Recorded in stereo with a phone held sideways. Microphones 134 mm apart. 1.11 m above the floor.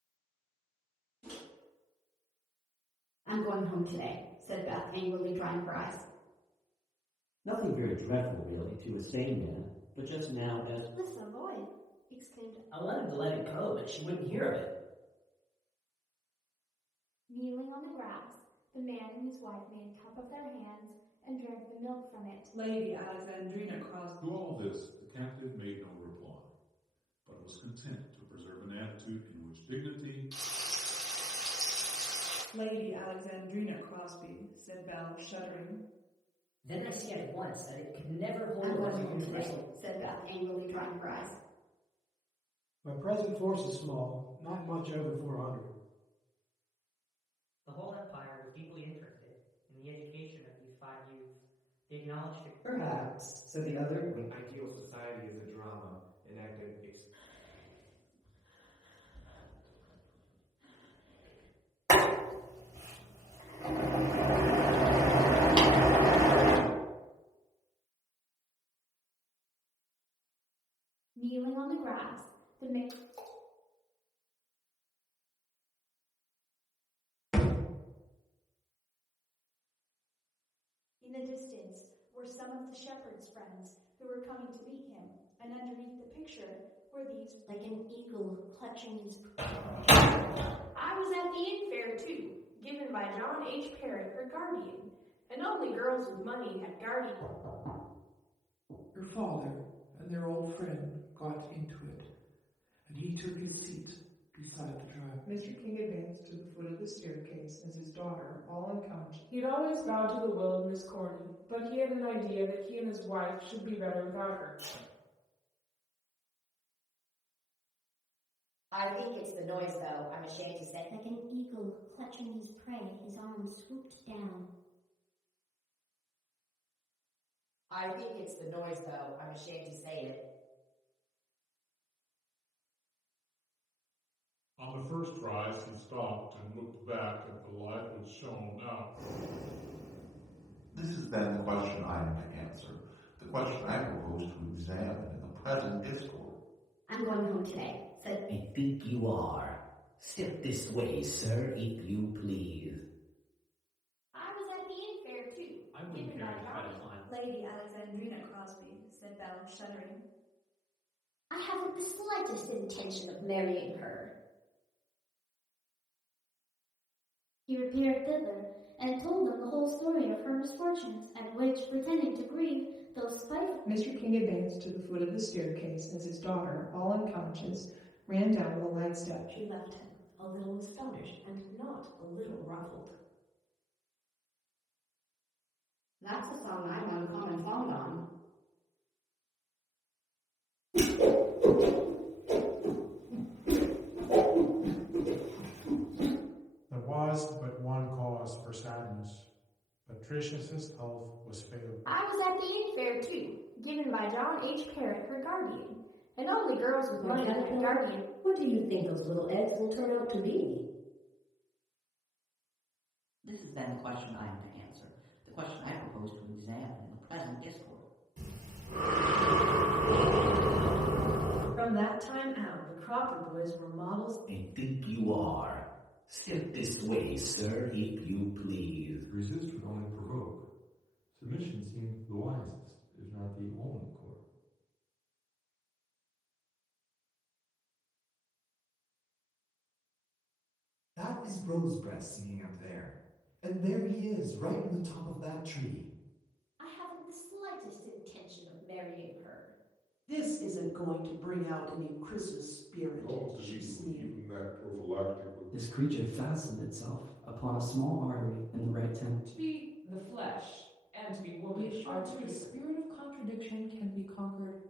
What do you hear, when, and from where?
1.2 s a microwave: 10° left (ahead or behind), 1.5 m
3.3 s a woman speaking: 65° left (ahead or behind), 0.9 m
7.5 s a man speaking: 75° left (ahead or behind), 0.9 m
10.9 s a woman speaking: 85° left, 1.0 m
12.7 s a man speaking: 10° left (ahead or behind), 1.6 m
17.3 s a woman speaking: 90° left, 0.9 m
22.5 s a woman speaking: 45° right (ahead or behind), 0.9 m
24.2 s a man speaking: 35° right (ahead or behind), 0.7 m
30.3 s frying: 30° left (ahead or behind), 0.6 m
32.5 s a woman speaking: 65° left (ahead or behind), 0.5 m
36.6 s a man speaking: 35° left (ahead or behind), 0.9 m
38.6 s a woman speaking: 75° left (ahead or behind), 1.5 m
42.8 s a man speaking: 85° left, 1.0 m
47.7 s a man speaking: 45° left (ahead or behind), 1.3 m
52.6 s a man speaking: 60° left (ahead or behind), 1.5 m
54.3 s a man speaking: 45° right (ahead or behind), 0.7 m
57.1 s whispering: 30° left (ahead or behind), 1.4 m
61.9 s boiling: 20° right (ahead or behind), 1.1 m
65.6 s tapping: 40° right (ahead or behind), 0.6 m
71.2 s a woman speaking: 25° right (ahead or behind), 0.6 m
72.9 s a splash: 25° left (ahead or behind), 0.7 m
77.3 s a thud: 5° left (ahead or behind), 0.6 m
81.0 s a woman speaking: 20° left (ahead or behind), 1.4 m
87.5 s a woman speaking: 10° right (ahead or behind), 0.9 m
89.4 s a door slam: 60° left (ahead or behind), 0.6 m
90.8 s a woman speaking: 20° left (ahead or behind), 1.5 m
97.2 s knocking: 40° left (ahead or behind), 0.9 m
99.0 s a woman speaking: 10° left (ahead or behind), 0.7 m
105.2 s a woman speaking: 15° left (ahead or behind), 1.4 m
109.3 s a woman speaking: 80° left, 1.4 m
114.6 s tape being pulled: 50° left (ahead or behind), 1.2 m
118.7 s a woman speaking: 55° right (ahead or behind), 0.9 m
120.9 s a woman speaking: 55° right (ahead or behind), 0.6 m
127.7 s a woman speaking: 65° left (ahead or behind), 1.0 m
134.6 s a man speaking: 55° right (ahead or behind), 0.7 m
138.9 s breathing: 20° left (ahead or behind), 0.8 m
140.7 s a man speaking: 25° right (ahead or behind), 1.0 m
146.9 s a woman speaking: 10° left (ahead or behind), 1.7 m
148.3 s a man speaking: 80° left, 1.1 m
154.1 s a woman speaking: 15° left (ahead or behind), 1.6 m
155.7 s a man speaking: 10° left (ahead or behind), 1.6 m
157.1 s a woman speaking: 20° left (ahead or behind), 0.8 m
161.3 s a woman speaking: 30° left (ahead or behind), 0.7 m
167.5 s a woman speaking: 35° left (ahead or behind), 1.0 m
173.7 s a woman speaking: 15° left (ahead or behind), 1.7 m
179.3 s a woman speaking: 65° left (ahead or behind), 1.3 m
186.0 s a woman speaking: 75° left (ahead or behind), 1.0 m
190.7 s a whoosh: 60° right (ahead or behind), 1.0 m
196.7 s a man speaking: centre (ahead or behind), 0.7 m
201.8 s a woman speaking: 30° left (ahead or behind), 0.5 m
207.0 s a woman speaking: 60° left (ahead or behind), 1.3 m
213.2 s a man speaking: 40° right (ahead or behind), 0.7 m
218.2 s breathing: 65° right (ahead or behind), 0.7 m
221.6 s a woman speaking: centre (ahead or behind), 1.3 m
224.3 s a man speaking: 70° left (ahead or behind), 1.2 m
229.1 s a man speaking: 40° left (ahead or behind), 0.9 m
241.0 s a man speaking: 65° left (ahead or behind), 1.0 m
246.6 s a woman speaking: 50° right (ahead or behind), 0.7 m
250.1 s a woman speaking: 50° left (ahead or behind), 0.9 m
253.0 s a man speaking: 15° right (ahead or behind), 1.0 m
255.5 s a man speaking: 45° left (ahead or behind), 0.8 m
259.2 s a woman speaking: 55° right (ahead or behind), 1.3 m
261.6 s a woman speaking: 40° left (ahead or behind), 0.5 m